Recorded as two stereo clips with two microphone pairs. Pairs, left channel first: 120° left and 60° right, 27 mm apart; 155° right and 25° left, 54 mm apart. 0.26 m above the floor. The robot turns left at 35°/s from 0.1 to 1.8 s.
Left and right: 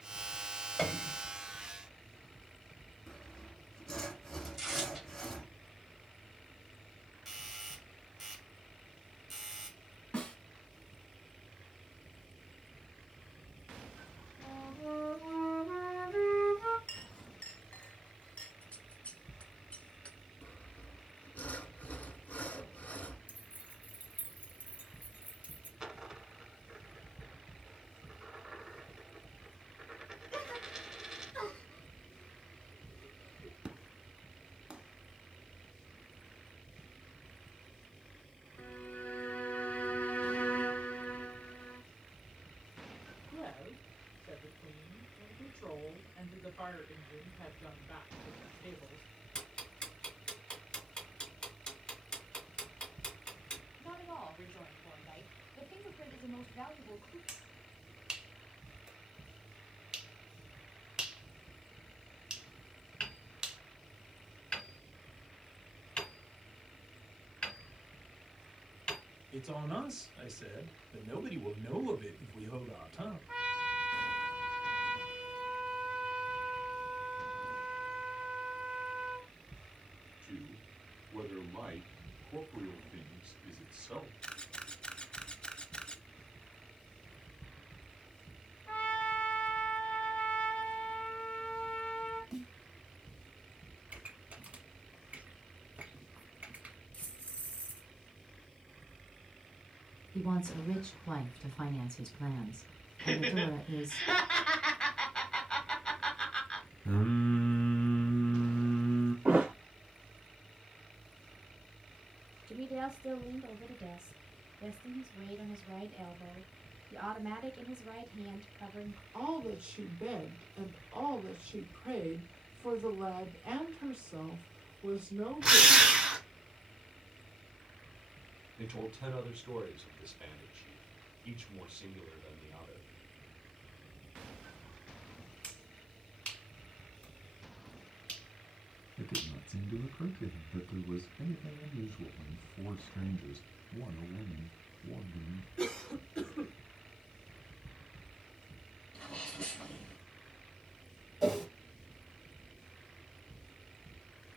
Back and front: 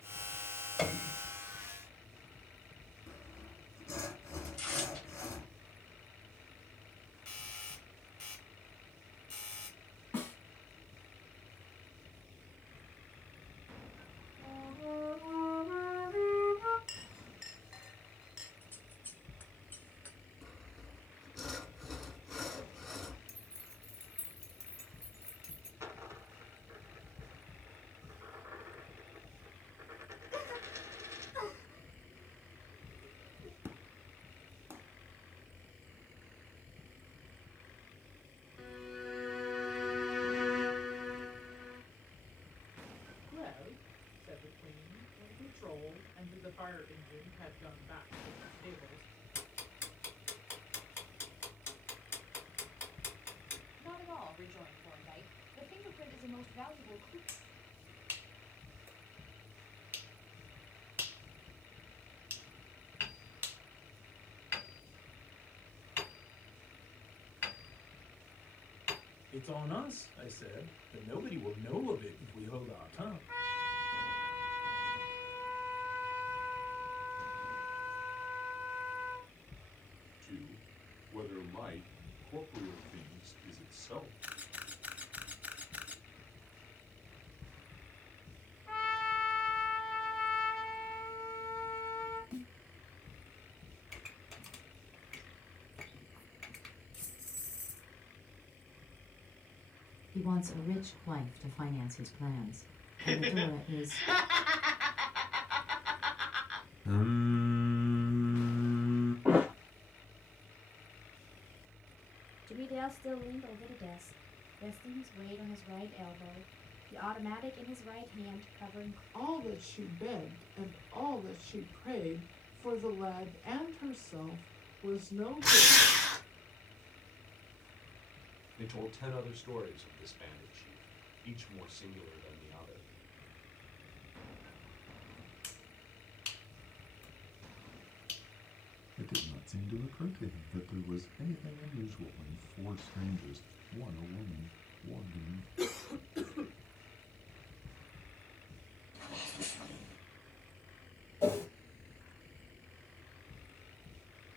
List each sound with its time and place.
0.8 s a piano: 135° left, 0.6 m; by 1.2 s 120° left, 0.6 m
3.1 s sawing: 170° right, 1.7 m
4.5 s tearing paper: 120° right, 1.5 m
7.2 s a doorbell: 120° right, 1.4 m
10.1 s a snare drum: 160° left, 1.3 m
14.4 s a flute: 50° left, 1.2 m
16.9 s a clink: 105° left, 1.1 m
18.6 s scissors: 155° left, 0.8 m
20.4 s sawing: 120° left, 0.7 m
23.3 s keys jangling: 55° right, 1.5 m
25.8 s a dropped coin: 5° left, 0.9 m
30.3 s a gasp: 165° left, 1.3 m
33.6 s an explosion: 10° right, 0.6 m
38.6 s a violin: 120° left, 0.5 m
43.3 s a woman speaking: 170° left, 2.0 m
49.4 s ticking: 170° left, 3 m
53.8 s a woman speaking: 135° left, 1.6 m
57.3 s a finger snap: 5° right, 1.3 m
63.0 s hammering: 170° left, 2.5 m
69.3 s a man speaking: 120° right, 1.1 m
73.3 s a trumpet: 10° right, 2.5 m
80.2 s a man speaking: 55° right, 1.7 m
84.2 s a camera shutter: 80° left, 0.6 m
88.7 s a trumpet: 140° left, 2 m
92.3 s a snare drum: 10° right, 1.4 m
93.9 s a pop: 65° right, 1.2 m
96.9 s keys jangling: 145° left, 2.0 m
100.1 s a woman speaking: 165° left, 2.5 m
103.0 s laughter: 140° left, 1.2 m
106.8 s singing: 130° left, 1.4 m
109.2 s a thud: 40° right, 1.8 m
112.5 s a woman speaking: 65° right, 1.0 m
119.1 s a woman speaking: 40° right, 2 m
125.4 s a drill: 55° right, 1.8 m
128.6 s a man speaking: 55° right, 2.5 m
135.4 s a finger snap: 155° left, 2.5 m
139.0 s a man speaking: 120° left, 1.5 m
145.6 s a cough: 120° left, 1.0 m
148.9 s a sneeze: 170° left, 1.8 m
151.2 s a whoosh: 150° right, 1.4 m